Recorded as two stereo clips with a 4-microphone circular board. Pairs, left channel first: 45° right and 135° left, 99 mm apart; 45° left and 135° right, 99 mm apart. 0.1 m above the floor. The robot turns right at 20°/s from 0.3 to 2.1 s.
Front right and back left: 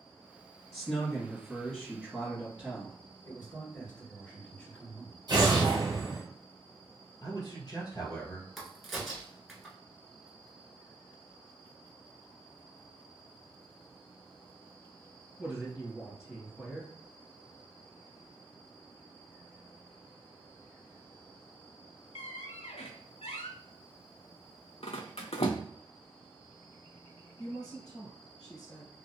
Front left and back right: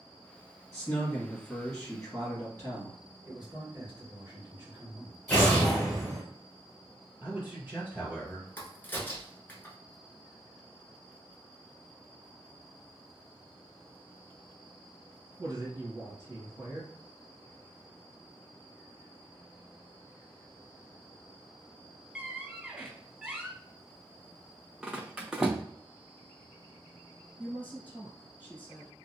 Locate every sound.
0.7 s a man speaking: 40° left, 1.8 m; by 3.0 s 65° left, 1.8 m
3.2 s a man speaking: 120° right, 1.6 m
5.3 s an explosion: 115° left, 1.2 m
7.2 s a man speaking: 65° right, 1.7 m
8.6 s a crack: 45° left, 1.0 m
15.4 s a man speaking: 155° right, 1.9 m
22.1 s a squeak: 55° right, 0.5 m
27.4 s a woman speaking: 20° right, 1.6 m